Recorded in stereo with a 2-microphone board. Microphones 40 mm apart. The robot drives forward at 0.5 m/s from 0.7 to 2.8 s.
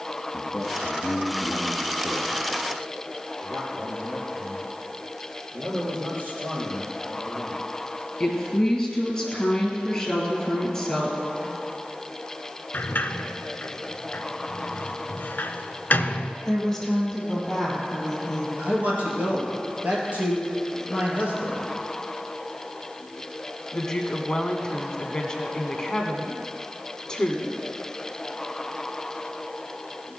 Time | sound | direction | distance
0.3 | a man speaking | centre (ahead or behind) | 1.6 m
3.4 | a man speaking | 65° right (ahead or behind) | 4 m
8.2 | a woman speaking | 15° left (ahead or behind) | 3.5 m
12.7 | a sliding door | 60° left (ahead or behind) | 0.6 m
16.4 | a woman speaking | 15° left (ahead or behind) | 4 m
18.6 | a man speaking | 40° right (ahead or behind) | 3.5 m
23.7 | a woman speaking | 20° left (ahead or behind) | 1.0 m